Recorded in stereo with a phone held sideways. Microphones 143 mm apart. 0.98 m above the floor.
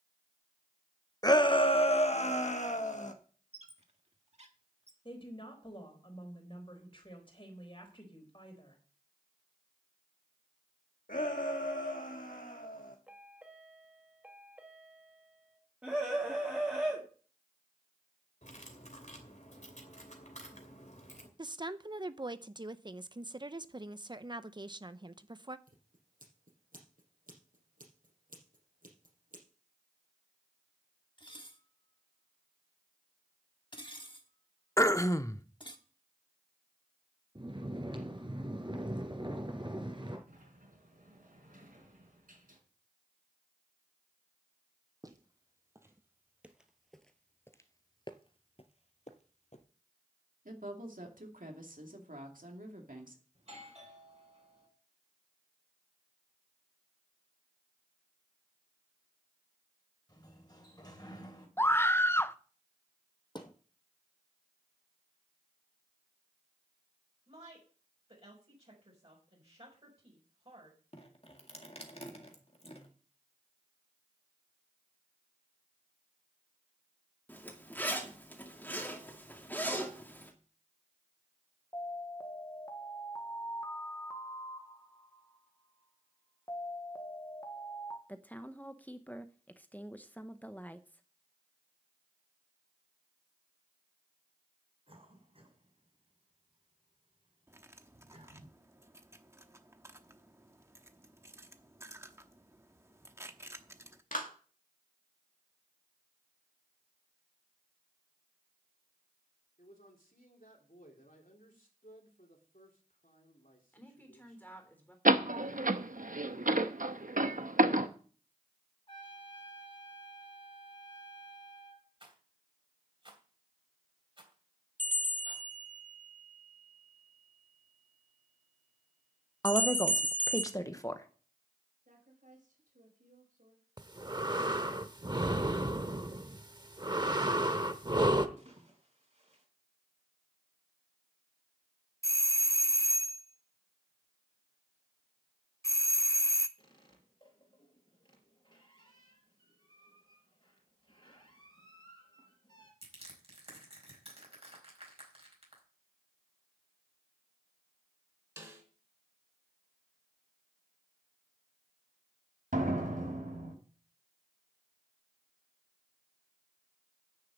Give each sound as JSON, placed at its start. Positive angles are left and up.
{"t": 1.2, "sound": "a shout", "side_deg": 25, "distance_m": 0.9}
{"t": 3.5, "sound": "a squeak", "side_deg": -50, "distance_m": 1.6}
{"t": 5.0, "sound": "a woman speaking", "side_deg": 40, "distance_m": 4.0}
{"t": 11.1, "sound": "a shout", "side_deg": 80, "distance_m": 1.5}
{"t": 13.1, "sound": "a chime", "side_deg": -10, "distance_m": 1.6}
{"t": 15.8, "sound": "a scream", "side_deg": -10, "distance_m": 2.5}
{"t": 18.4, "sound": "cutlery clinking", "side_deg": 60, "distance_m": 2.5}
{"t": 21.4, "sound": "a woman speaking", "side_deg": -35, "distance_m": 0.7}
{"t": 25.7, "sound": "scissors", "side_deg": -80, "distance_m": 5.0}
{"t": 31.2, "sound": "dishes clattering", "side_deg": 35, "distance_m": 1.3}
{"t": 34.8, "sound": "throat clearing", "side_deg": 20, "distance_m": 0.5}
{"t": 37.4, "sound": "snoring", "side_deg": -35, "distance_m": 3.0}
{"t": 40.3, "sound": "a sliding door", "side_deg": -80, "distance_m": 5.5}
{"t": 45.0, "sound": "footsteps", "side_deg": -25, "distance_m": 2.0}
{"t": 50.5, "sound": "a woman speaking", "side_deg": -75, "distance_m": 2.5}
{"t": 53.4, "sound": "a doorbell", "side_deg": -50, "distance_m": 5.5}
{"t": 60.1, "sound": "a sliding door", "side_deg": 30, "distance_m": 3.0}
{"t": 61.6, "sound": "a scream", "side_deg": 15, "distance_m": 0.6}
{"t": 63.4, "sound": "a thud", "side_deg": 35, "distance_m": 1.9}
{"t": 67.3, "sound": "a woman speaking", "side_deg": -45, "distance_m": 5.0}
{"t": 70.9, "sound": "dripping", "side_deg": 45, "distance_m": 1.9}
{"t": 77.3, "sound": "a zipper", "side_deg": 15, "distance_m": 2.0}
{"t": 81.7, "sound": "an alarm", "side_deg": 25, "distance_m": 1.5}
{"t": 88.1, "sound": "a woman speaking", "side_deg": 10, "distance_m": 0.7}
{"t": 94.9, "sound": "a cough", "side_deg": -45, "distance_m": 6.5}
{"t": 97.5, "sound": "cutlery clinking", "side_deg": -20, "distance_m": 0.9}
{"t": 104.1, "sound": "a clap", "side_deg": 75, "distance_m": 2.0}
{"t": 109.6, "sound": "a man speaking", "side_deg": 75, "distance_m": 3.0}
{"t": 113.7, "sound": "a woman speaking", "side_deg": 10, "distance_m": 3.0}
{"t": 115.0, "sound": "a door slam", "side_deg": -70, "distance_m": 0.9}
{"t": 118.9, "sound": "a trumpet", "side_deg": 40, "distance_m": 4.0}
{"t": 122.0, "sound": "a rattle", "side_deg": -40, "distance_m": 2.5}
{"t": 124.8, "sound": "a bell", "side_deg": -60, "distance_m": 1.5}
{"t": 129.4, "sound": "a woman speaking", "side_deg": 25, "distance_m": 0.8}
{"t": 131.8, "sound": "a woman speaking", "side_deg": -75, "distance_m": 5.5}
{"t": 133.8, "sound": "breathing", "side_deg": -30, "distance_m": 0.9}
{"t": 138.4, "sound": "a splash", "side_deg": -50, "distance_m": 5.5}
{"t": 142.0, "sound": "a doorbell", "side_deg": 20, "distance_m": 0.6}
{"t": 146.6, "sound": "a squeak", "side_deg": 35, "distance_m": 4.0}
{"t": 152.8, "sound": "crushing", "side_deg": -45, "distance_m": 4.5}
{"t": 158.4, "sound": "a snare drum", "side_deg": -20, "distance_m": 4.0}
{"t": 162.5, "sound": "a door slam", "side_deg": -75, "distance_m": 4.5}